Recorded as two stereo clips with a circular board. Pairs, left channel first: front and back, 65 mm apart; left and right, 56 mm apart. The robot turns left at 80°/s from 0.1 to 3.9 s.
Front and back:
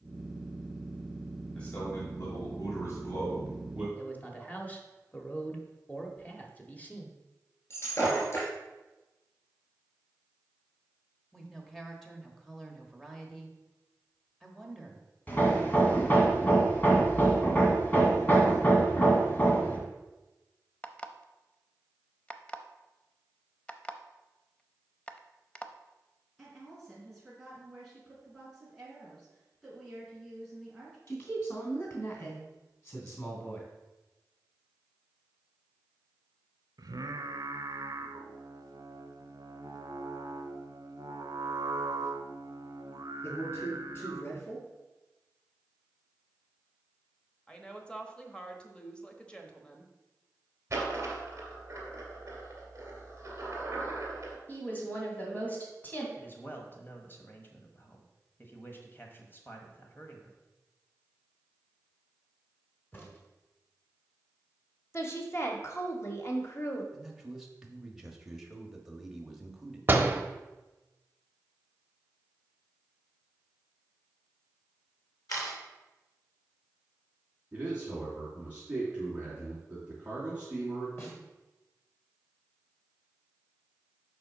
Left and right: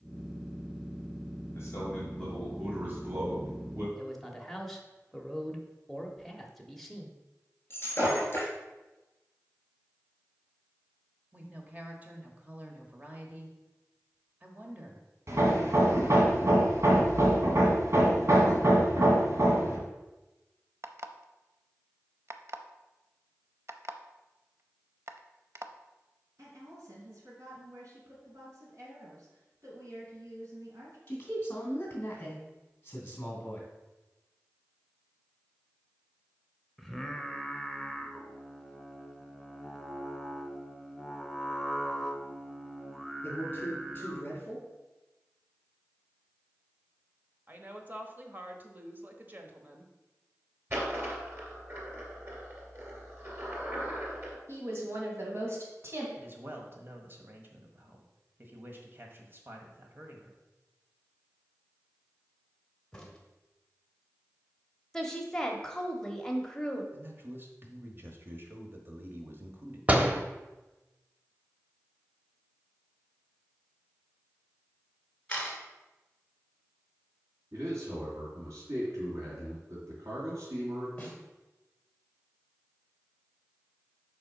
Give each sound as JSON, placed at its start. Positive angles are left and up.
{"t": 1.6, "sound": "a man speaking", "azimuth_deg": 70, "distance_m": 2.0}
{"t": 4.0, "sound": "a man speaking", "azimuth_deg": 10, "distance_m": 1.1}
{"t": 7.7, "sound": "breaking glass", "azimuth_deg": 40, "distance_m": 4.0}
{"t": 11.3, "sound": "a woman speaking", "azimuth_deg": -85, "distance_m": 1.2}
{"t": 15.3, "sound": "hammering", "azimuth_deg": -60, "distance_m": 1.6}
{"t": 20.8, "sound": "an alarm clock", "azimuth_deg": -70, "distance_m": 0.6}
{"t": 26.4, "sound": "a woman speaking", "azimuth_deg": -85, "distance_m": 3.0}
{"t": 31.1, "sound": "a man speaking", "azimuth_deg": 40, "distance_m": 2.5}
{"t": 36.8, "sound": "singing", "azimuth_deg": 180, "distance_m": 0.7}
{"t": 43.2, "sound": "a man speaking", "azimuth_deg": 40, "distance_m": 4.0}
{"t": 47.5, "sound": "a woman speaking", "azimuth_deg": -65, "distance_m": 1.0}
{"t": 50.7, "sound": "a dropped coin", "azimuth_deg": -130, "distance_m": 2.5}
{"t": 54.5, "sound": "a woman speaking", "azimuth_deg": -60, "distance_m": 2.5}
{"t": 56.2, "sound": "a man speaking", "azimuth_deg": -50, "distance_m": 1.4}
{"t": 62.9, "sound": "a crack", "azimuth_deg": 20, "distance_m": 1.5}
{"t": 64.9, "sound": "a woman speaking", "azimuth_deg": 15, "distance_m": 1.2}
{"t": 66.9, "sound": "a man speaking", "azimuth_deg": -100, "distance_m": 1.3}
{"t": 69.9, "sound": "a door slam", "azimuth_deg": -140, "distance_m": 0.8}
{"t": 75.3, "sound": "a camera shutter", "azimuth_deg": 20, "distance_m": 2.5}
{"t": 77.5, "sound": "a man speaking", "azimuth_deg": -100, "distance_m": 3.0}
{"t": 81.0, "sound": "a snare drum", "azimuth_deg": 30, "distance_m": 2.0}